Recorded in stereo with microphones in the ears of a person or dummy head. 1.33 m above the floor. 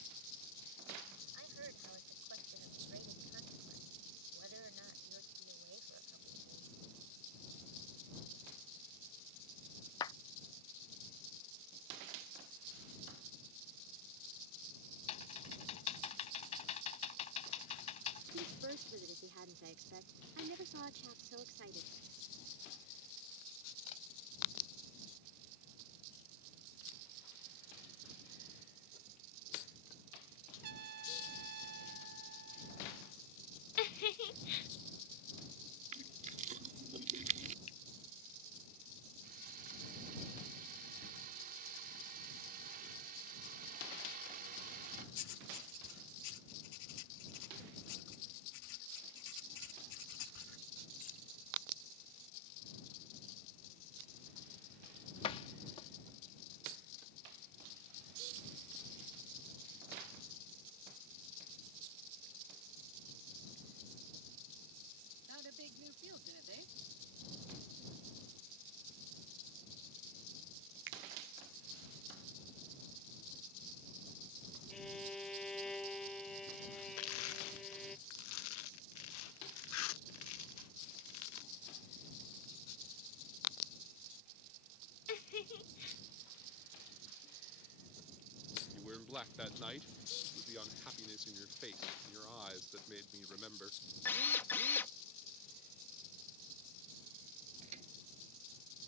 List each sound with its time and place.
1.3 s a woman speaking: 70° right (ahead or behind)
10.0 s a clap: 25° left (ahead or behind)
15.1 s typing on a keyboard: 35° left (ahead or behind)
18.3 s a woman speaking: 70° right (ahead or behind)
23.9 s a camera shutter: 40° left (ahead or behind)
30.6 s a trumpet: 55° right (ahead or behind)
33.8 s a giggle: 50° left (ahead or behind)
35.9 s crushing: 40° right (ahead or behind)
37.7 s a finger snap: 35° left (ahead or behind)
39.2 s sawing: 50° right (ahead or behind)
45.1 s writing: 65° left (ahead or behind)
51.0 s keys jangling: 45° left (ahead or behind)
55.2 s a door slam: 30° left (ahead or behind)
65.3 s a woman speaking: 80° right
70.9 s a finger snap: 65° right (ahead or behind)
74.7 s a violin: 5° left (ahead or behind)
77.0 s crushing: 80° left
85.1 s a giggle: 50° left (ahead or behind)
88.7 s a man speaking: 5° right (ahead or behind)
94.0 s a drill: 10° left (ahead or behind)
97.6 s a thud: 40° right (ahead or behind)